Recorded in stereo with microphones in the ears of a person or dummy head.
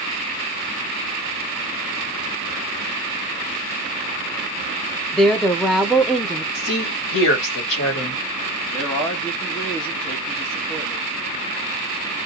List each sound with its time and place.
5.1 s a woman speaking: 5° left (ahead or behind), 0.6 m
6.5 s a woman speaking: 70° left (ahead or behind), 1.5 m
8.7 s a man speaking: 15° left (ahead or behind), 1.0 m